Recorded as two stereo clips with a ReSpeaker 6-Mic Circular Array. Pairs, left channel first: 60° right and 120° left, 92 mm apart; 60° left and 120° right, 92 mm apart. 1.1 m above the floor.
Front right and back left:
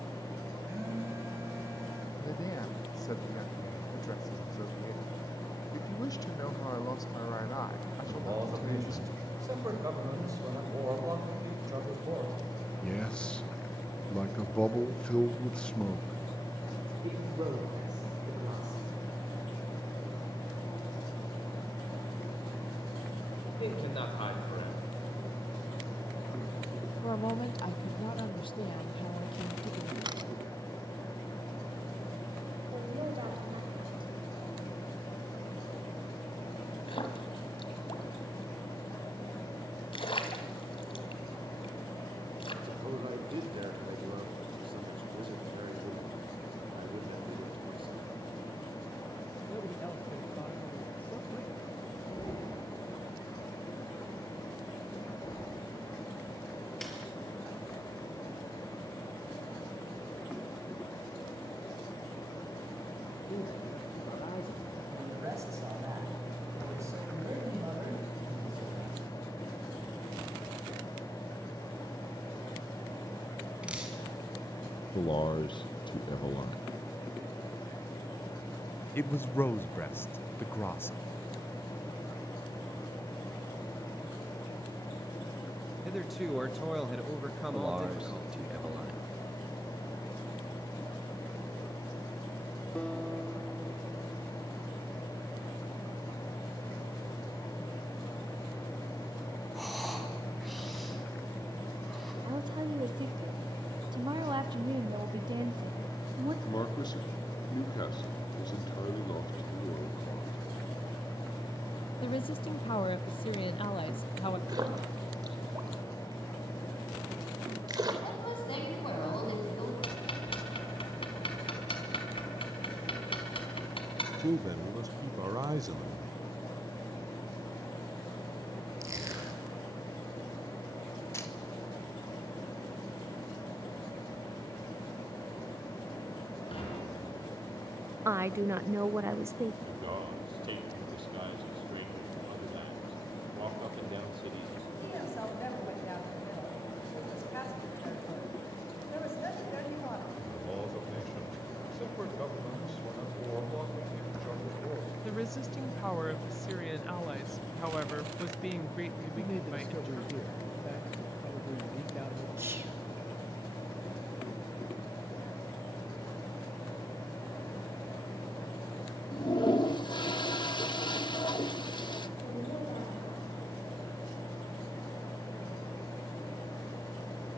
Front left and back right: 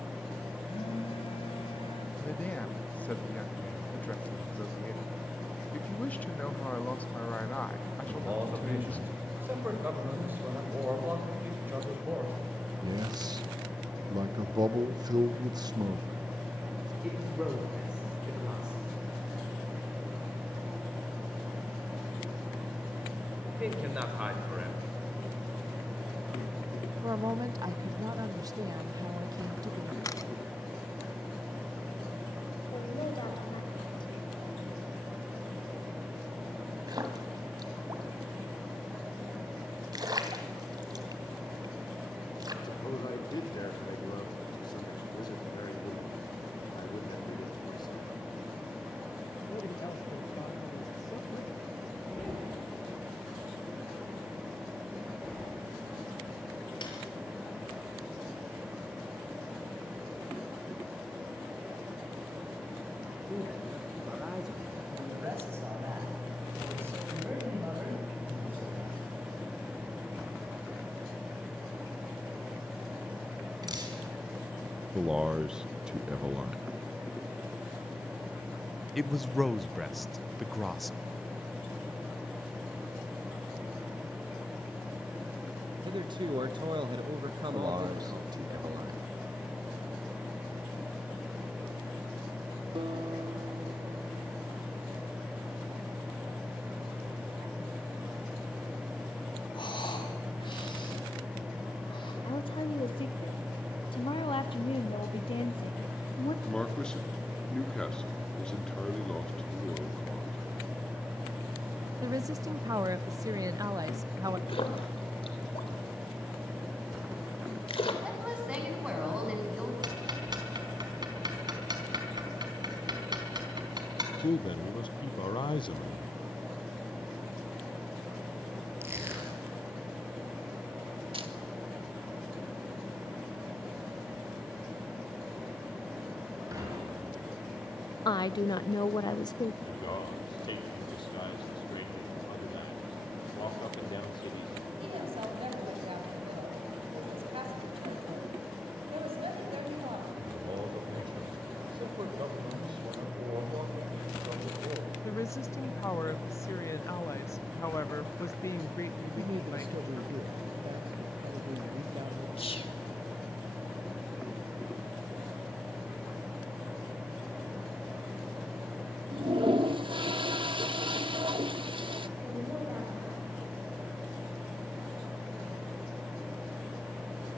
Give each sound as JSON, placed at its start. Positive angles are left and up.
{"t": 0.7, "sound": "a phone buzzing", "azimuth_deg": 55, "distance_m": 3.5}
{"t": 2.2, "sound": "a man speaking", "azimuth_deg": -15, "distance_m": 1.6}
{"t": 8.0, "sound": "a man speaking", "azimuth_deg": 170, "distance_m": 6.0}
{"t": 12.8, "sound": "a man speaking", "azimuth_deg": -135, "distance_m": 1.0}
{"t": 17.0, "sound": "a man speaking", "azimuth_deg": 160, "distance_m": 4.5}
{"t": 23.6, "sound": "a man speaking", "azimuth_deg": -45, "distance_m": 4.0}
{"t": 27.0, "sound": "a woman speaking", "azimuth_deg": -75, "distance_m": 1.6}
{"t": 30.0, "sound": "a camera shutter", "azimuth_deg": 105, "distance_m": 0.9}
{"t": 32.7, "sound": "a woman speaking", "azimuth_deg": 95, "distance_m": 5.5}
{"t": 36.9, "sound": "a splash", "azimuth_deg": -75, "distance_m": 2.5}
{"t": 42.6, "sound": "a man speaking", "azimuth_deg": 100, "distance_m": 3.5}
{"t": 49.5, "sound": "a man speaking", "azimuth_deg": 10, "distance_m": 1.0}
{"t": 52.1, "sound": "breathing", "azimuth_deg": -20, "distance_m": 7.5}
{"t": 56.8, "sound": "a snare drum", "azimuth_deg": 25, "distance_m": 6.0}
{"t": 63.3, "sound": "a man speaking", "azimuth_deg": -35, "distance_m": 2.0}
{"t": 64.9, "sound": "a man speaking", "azimuth_deg": 175, "distance_m": 6.5}
{"t": 67.1, "sound": "a man speaking", "azimuth_deg": 170, "distance_m": 6.5}
{"t": 73.6, "sound": "dripping", "azimuth_deg": -165, "distance_m": 4.5}
{"t": 74.9, "sound": "a man speaking", "azimuth_deg": -40, "distance_m": 0.6}
{"t": 79.0, "sound": "a man speaking", "azimuth_deg": -30, "distance_m": 0.6}
{"t": 85.8, "sound": "a man speaking", "azimuth_deg": -150, "distance_m": 1.0}
{"t": 87.5, "sound": "a man speaking", "azimuth_deg": -160, "distance_m": 2.5}
{"t": 92.8, "sound": "a guitar", "azimuth_deg": -140, "distance_m": 3.0}
{"t": 99.5, "sound": "breathing", "azimuth_deg": 30, "distance_m": 5.0}
{"t": 102.2, "sound": "a woman speaking", "azimuth_deg": 85, "distance_m": 1.8}
{"t": 106.5, "sound": "a man speaking", "azimuth_deg": -20, "distance_m": 2.0}
{"t": 112.0, "sound": "a woman speaking", "azimuth_deg": -70, "distance_m": 0.8}
{"t": 114.5, "sound": "a splash", "azimuth_deg": 75, "distance_m": 3.0}
{"t": 118.0, "sound": "a woman speaking", "azimuth_deg": -40, "distance_m": 8.5}
{"t": 119.8, "sound": "ticking", "azimuth_deg": -80, "distance_m": 4.0}
{"t": 124.2, "sound": "a man speaking", "azimuth_deg": 75, "distance_m": 0.6}
{"t": 128.8, "sound": "crushing", "azimuth_deg": 175, "distance_m": 4.5}
{"t": 131.1, "sound": "a camera shutter", "azimuth_deg": -120, "distance_m": 1.7}
{"t": 136.5, "sound": "dishes clattering", "azimuth_deg": -65, "distance_m": 8.5}
{"t": 138.1, "sound": "a woman speaking", "azimuth_deg": 70, "distance_m": 0.5}
{"t": 139.7, "sound": "a man speaking", "azimuth_deg": 95, "distance_m": 3.0}
{"t": 144.8, "sound": "a woman speaking", "azimuth_deg": -125, "distance_m": 6.0}
{"t": 150.2, "sound": "a man speaking", "azimuth_deg": -150, "distance_m": 4.0}
{"t": 155.0, "sound": "a woman speaking", "azimuth_deg": 25, "distance_m": 0.5}
{"t": 159.0, "sound": "a man speaking", "azimuth_deg": -135, "distance_m": 1.1}
{"t": 162.4, "sound": "whispering", "azimuth_deg": 55, "distance_m": 2.5}
{"t": 169.1, "sound": "a toilet flushing", "azimuth_deg": -95, "distance_m": 0.7}
{"t": 172.2, "sound": "a woman speaking", "azimuth_deg": -50, "distance_m": 7.0}